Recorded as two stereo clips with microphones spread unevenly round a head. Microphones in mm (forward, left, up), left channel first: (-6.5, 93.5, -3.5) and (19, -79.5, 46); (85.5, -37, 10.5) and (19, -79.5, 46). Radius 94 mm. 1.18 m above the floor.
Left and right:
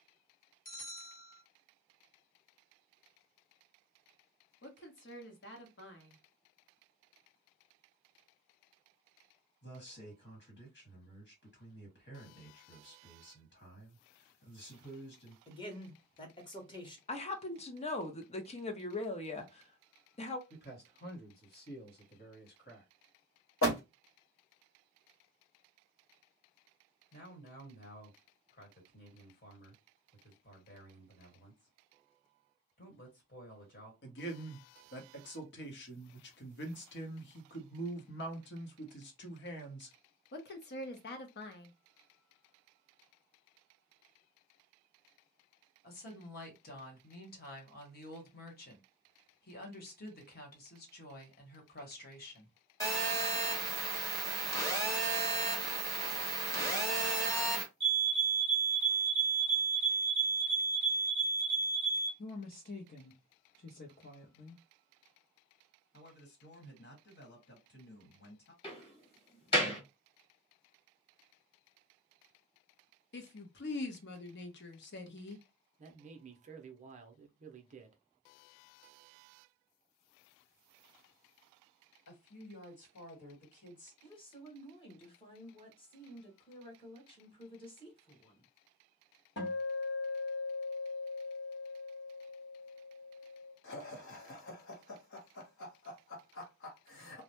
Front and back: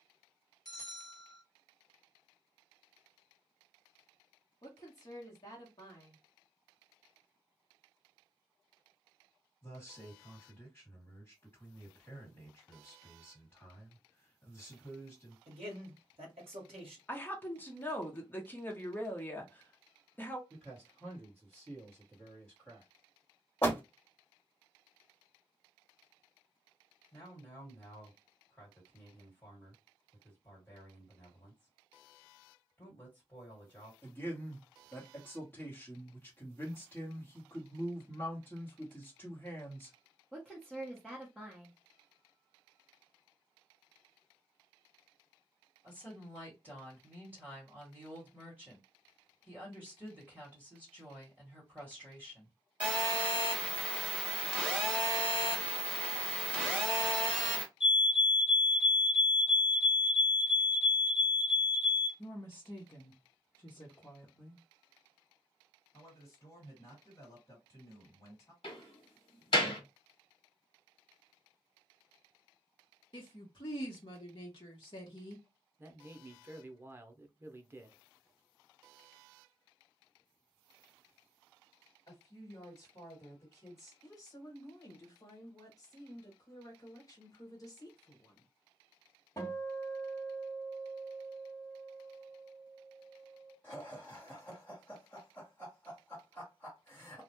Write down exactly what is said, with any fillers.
What concern is that of mine? Thus a contradiction emerged between the apparent nature of space and time and the supposed... Again, that exaltation. I happen to know that the King of Euralia... How... We passed hundreds of seals at the various cracks. Now, now, now, cried the Canadian farmer with his barbarian benevolence. Don't let's spoil the job. Again, that exultation which convinced him he could move mountains with his two hands. What concern is that of mine? A sudden light dawned meantime on the old merchant. He understood the Countess's joy and her prostration. You're mistaken, she said quietly. However, the storm had not developed up to noon when time... If you please, Mother Nature, said he. That made me fairly wild, it really did. A few yards farther, the kids... It was so annoying to find what seemed a clear recollection prove a deceitful one.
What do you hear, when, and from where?
0.7 s a bell: 65° left, 1.0 m
4.6 s a woman speaking: 80° left, 0.9 m
9.6 s a man speaking: 90° left, 1.4 m
15.5 s a man speaking: 160° left, 0.8 m
17.1 s a woman speaking: 70° left, 0.6 m
20.5 s a man speaking: 105° left, 1.3 m
23.6 s a door slam: 105° left, 1.1 m
27.1 s a man speaking: 90° left, 1.4 m
34.0 s a man speaking: 95° left, 0.9 m
40.3 s a woman speaking: 110° left, 0.5 m
45.8 s a woman speaking: 130° left, 1.0 m
52.8 s a phone buzzing: 175° right, 0.8 m
57.8 s a fire alarm: 25° right, 1.0 m
62.2 s a woman speaking: 75° left, 0.6 m
65.9 s a man speaking: 90° left, 1.4 m
68.6 s a door slam: 35° left, 1.2 m
73.1 s a woman speaking: 70° left, 0.7 m
75.8 s a man speaking: 65° right, 0.6 m
82.1 s a woman speaking: 85° left, 1.4 m
84.0 s a woman speaking: 50° left, 1.2 m
89.4 s a guitar: 100° left, 1.3 m
93.6 s laughter: 110° left, 1.0 m